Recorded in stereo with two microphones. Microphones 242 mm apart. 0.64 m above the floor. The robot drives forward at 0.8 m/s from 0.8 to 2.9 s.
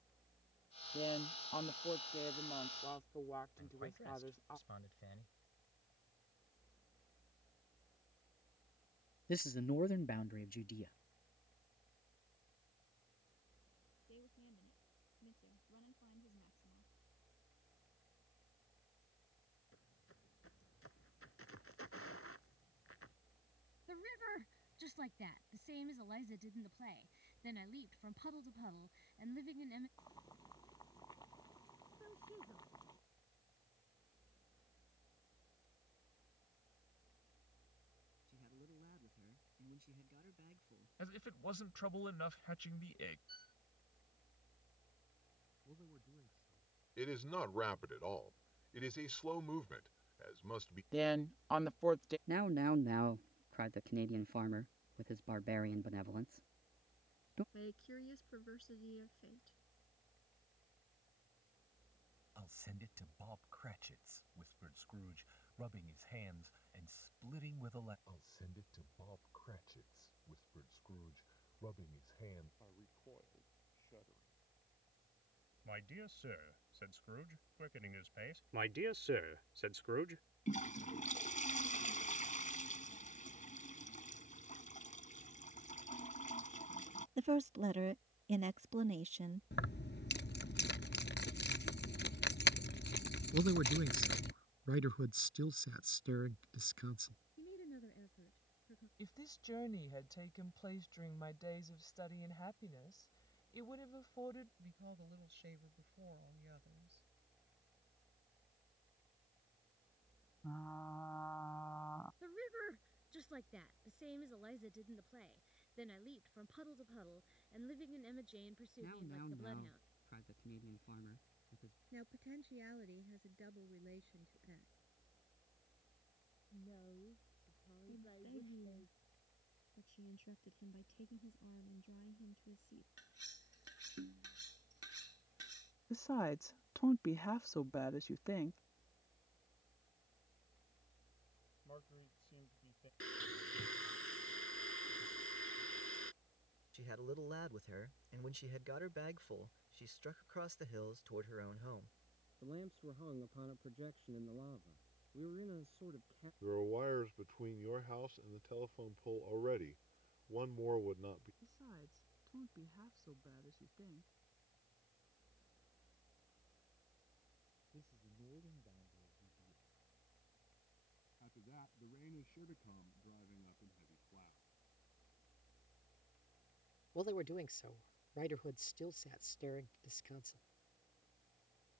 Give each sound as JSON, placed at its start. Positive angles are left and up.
{"t": 0.9, "sound": "a woman speaking", "side_deg": 20}
{"t": 3.6, "sound": "a man speaking", "side_deg": 60}
{"t": 9.3, "sound": "a man speaking", "side_deg": 40}
{"t": 14.1, "sound": "a woman speaking", "side_deg": 65}
{"t": 19.7, "sound": "footsteps", "side_deg": 60}
{"t": 23.9, "sound": "a woman speaking", "side_deg": -45}
{"t": 30.0, "sound": "boiling", "side_deg": 15}
{"t": 32.0, "sound": "a woman speaking", "side_deg": -10}
{"t": 38.3, "sound": "a man speaking", "side_deg": -40}
{"t": 41.0, "sound": "a man speaking", "side_deg": 75}
{"t": 43.3, "sound": "a violin", "side_deg": -40}
{"t": 45.6, "sound": "a man speaking", "side_deg": -5}
{"t": 47.0, "sound": "a man speaking", "side_deg": 5}
{"t": 50.9, "sound": "a woman speaking", "side_deg": 0}
{"t": 52.3, "sound": "a man speaking", "side_deg": -40}
{"t": 57.5, "sound": "a woman speaking", "side_deg": 65}
{"t": 62.4, "sound": "a man speaking", "side_deg": -10}
{"t": 68.1, "sound": "a man speaking", "side_deg": 15}
{"t": 72.6, "sound": "a man speaking", "side_deg": 10}
{"t": 75.7, "sound": "a man speaking", "side_deg": -45}
{"t": 78.5, "sound": "a man speaking", "side_deg": -45}
{"t": 80.5, "sound": "a toilet flushing", "side_deg": 30}
{"t": 87.2, "sound": "a woman speaking", "side_deg": -30}
{"t": 89.5, "sound": "keys jangling", "side_deg": 45}
{"t": 93.3, "sound": "a man speaking", "side_deg": -55}
{"t": 97.4, "sound": "a woman speaking", "side_deg": 55}
{"t": 99.0, "sound": "a woman speaking", "side_deg": 15}
{"t": 104.6, "sound": "a woman speaking", "side_deg": -50}
{"t": 110.4, "sound": "frying", "side_deg": 10}
{"t": 112.2, "sound": "a woman speaking", "side_deg": -5}
{"t": 118.8, "sound": "a man speaking", "side_deg": 40}
{"t": 121.9, "sound": "a woman speaking", "side_deg": -50}
{"t": 126.5, "sound": "a woman speaking", "side_deg": 20}
{"t": 127.9, "sound": "a woman speaking", "side_deg": 75}
{"t": 133.0, "sound": "cutlery clinking", "side_deg": -90}
{"t": 135.9, "sound": "a woman speaking", "side_deg": 10}
{"t": 141.7, "sound": "a man speaking", "side_deg": 25}
{"t": 143.0, "sound": "a blender", "side_deg": 65}
{"t": 146.7, "sound": "a man speaking", "side_deg": -65}
{"t": 152.4, "sound": "a man speaking", "side_deg": -25}
{"t": 156.4, "sound": "a man speaking", "side_deg": -35}
{"t": 161.4, "sound": "a woman speaking", "side_deg": -15}
{"t": 167.7, "sound": "a man speaking", "side_deg": -10}
{"t": 171.2, "sound": "a man speaking", "side_deg": 35}
{"t": 176.9, "sound": "a man speaking", "side_deg": 35}